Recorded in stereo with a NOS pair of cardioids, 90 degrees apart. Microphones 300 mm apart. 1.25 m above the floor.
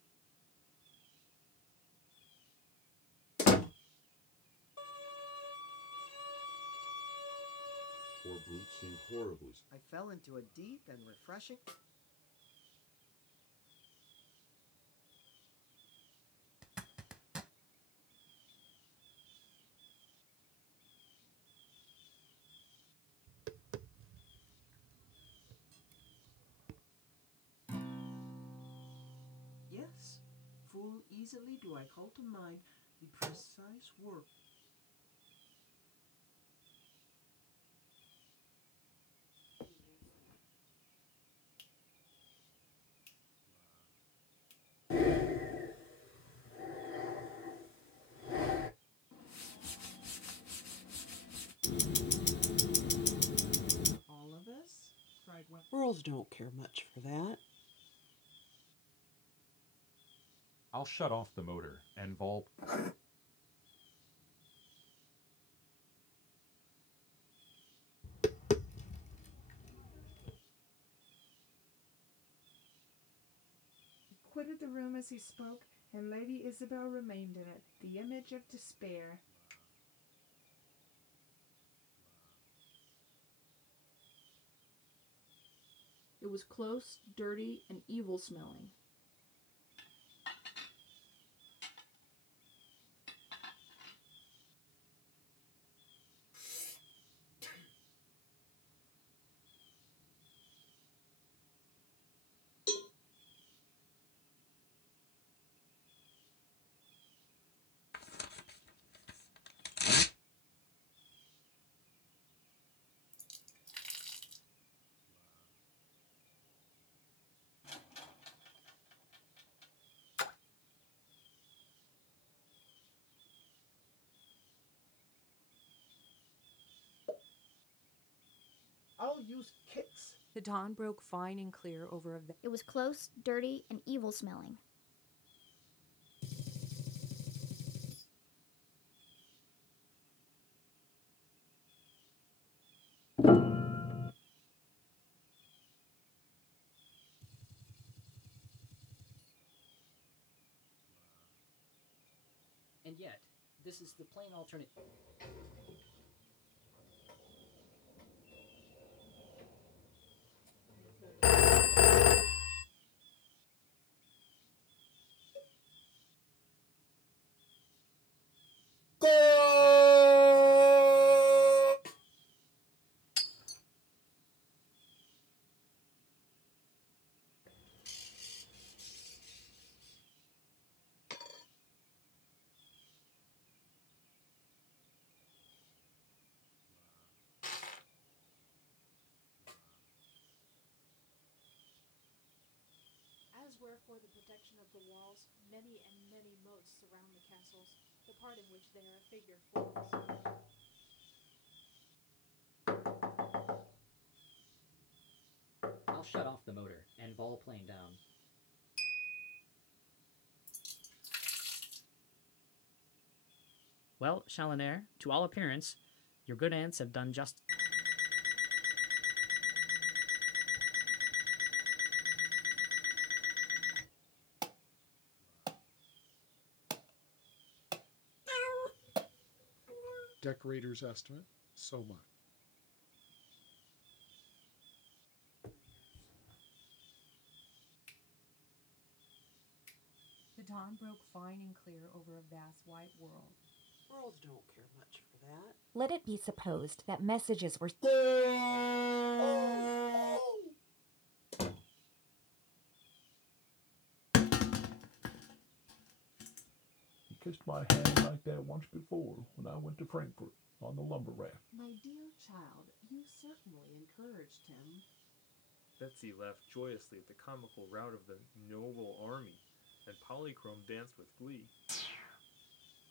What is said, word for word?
Poor Boots seemed horribly. I fell into a deep and refreshing... Yes, full easily do I call to mind the precise work. All of us? Cried one. Girls don't care much for that. I'll shut off the motor and Vol... He quitted the room as he spoke, and Lady Isabel remained in it, the image of despair. It was close, dirty, and evil-smelling. I'll use kicks. The dawn broke fine and clear over a... It was close, dirty, and evil-smelling. And yet, this is the plain alternate... As wherefore the protection of the walls, many and many moats surround the castles, the part in which they are a figure forms. I'll shut off the motor and vol plane down. Well, Challoner, to all appearance, your good aunts have done just... Decorator's estimate, so much. The dawn broke fine and clear over a vast white world. Girls don't care much for that. Let it be supposed that messages were... Kissed my hand like that once before when I went to Frankfurt on the lumber raft. My dear child, you certainly encouraged him. Betsy laughed joyously at the comical rout of the noble army, and Polychrome danced with glee.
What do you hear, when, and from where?
3.4 s a door slam: 60° left, 1.7 m
4.8 s a violin: 60° left, 3 m
8.2 s a man speaking: 25° left, 2.5 m
9.7 s a man speaking: 55° left, 0.9 m
11.7 s a snare drum: 55° left, 2 m
16.6 s a zipper: 5° right, 0.9 m
23.3 s tapping: 45° right, 0.5 m
27.7 s a guitar: 5° left, 1.2 m
29.7 s a woman speaking: 50° left, 3 m
33.2 s a microwave: 10° right, 0.5 m
39.6 s a finger snap: 65° left, 1.2 m
44.9 s breathing: 45° left, 1.9 m
49.1 s a whoosh: 65° left, 1.3 m
51.6 s ticking: 35° left, 1.1 m
54.1 s a woman speaking: 15° left, 1.8 m
55.7 s a woman speaking: 20° left, 0.7 m
60.7 s a man speaking: 10° left, 1.2 m
62.6 s writing: 65° left, 2.5 m
68.0 s tapping: 25° left, 0.8 m
74.1 s a woman speaking: 55° left, 1.3 m
79.5 s a finger snap: 45° left, 1.9 m
86.2 s a woman speaking: 25° left, 2.5 m
89.8 s dishes clattering: 40° left, 1.2 m
96.3 s breathing: 65° left, 1.7 m
102.7 s a cowbell: 55° left, 1.8 m
107.9 s tearing paper: 35° left, 0.8 m
113.1 s a splash: 5° left, 1.1 m
117.6 s a rattle: 20° left, 1.9 m
120.2 s a splash: 40° left, 0.7 m
127.1 s a pop: 60° left, 1.7 m
129.0 s a woman speaking: 40° left, 2.5 m
130.3 s a woman speaking: straight ahead, 0.5 m
132.4 s a woman speaking: 55° left, 0.6 m
136.2 s a gunshot: 65° left, 1.2 m
143.2 s a piano: 20° left, 0.5 m
147.2 s a gunshot: 70° left, 3 m
152.8 s a man speaking: 50° left, 1.8 m
154.8 s a sliding door: 30° left, 1.5 m
161.2 s a phone ringing: 55° left, 0.5 m
165.3 s a cowbell: 15° left, 1.6 m
169.0 s a shout: 15° left, 1.0 m
171.8 s a snare drum: 30° left, 0.9 m
173.2 s breaking glass: 50° left, 2.0 m
177.4 s a bird: 35° left, 1.3 m
181.1 s a dropped coin: 35° left, 1.8 m
187.4 s crushing: 25° left, 1.1 m
189.5 s a snare drum: 65° left, 3 m
193.3 s a woman speaking: 70° left, 3 m
199.6 s knocking: 45° left, 1.5 m
205.9 s a man speaking: 35° left, 1.1 m
208.8 s a clink: 60° left, 3 m
210.5 s a splash: 65° left, 2.5 m
214.0 s a man speaking: 50° left, 0.6 m
217.5 s an alarm clock: 30° left, 1.7 m
224.4 s an alarm: 15° right, 0.7 m
228.3 s a cat meowing: 20° left, 2.5 m
230.2 s a man speaking: 40° left, 0.7 m
235.4 s a finger snap: 50° left, 3 m
240.4 s a woman speaking: 30° left, 2 m
243.9 s a woman speaking: 45° left, 2.5 m
245.8 s a woman speaking: 15° right, 0.6 m
247.8 s a shout: 15° left, 2 m
249.2 s a bird: 65° left, 3 m
251.3 s a door slam: 20° left, 1.1 m
254.1 s a clunk: 50° left, 0.7 m
257.1 s a man speaking: 10° left, 1.0 m
261.5 s a woman speaking: 55° left, 1.2 m
265.8 s a man speaking: 60° left, 0.9 m
271.7 s a whoosh: 25° left, 2 m